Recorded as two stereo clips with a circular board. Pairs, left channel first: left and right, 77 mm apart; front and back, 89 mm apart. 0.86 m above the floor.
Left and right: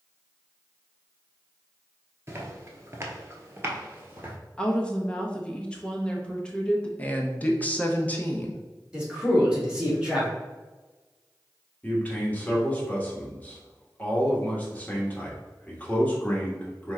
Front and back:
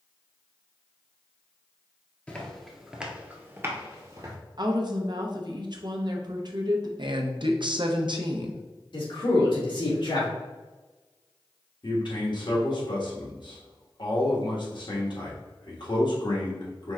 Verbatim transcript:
Out of the mouth of each one there protruded. And Dick seventeen. It is cruel to deceive a traveler. He obtained several specimens, all of much the same type, a close-grained,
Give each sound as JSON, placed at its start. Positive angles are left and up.
{"t": 2.3, "sound": "footsteps", "azimuth_deg": -70, "distance_m": 1.0}
{"t": 4.6, "sound": "a woman speaking", "azimuth_deg": 160, "distance_m": 0.9}
{"t": 7.0, "sound": "a man speaking", "azimuth_deg": 155, "distance_m": 0.7}
{"t": 8.9, "sound": "a man speaking", "azimuth_deg": -15, "distance_m": 1.9}
{"t": 11.8, "sound": "a man speaking", "azimuth_deg": 20, "distance_m": 1.5}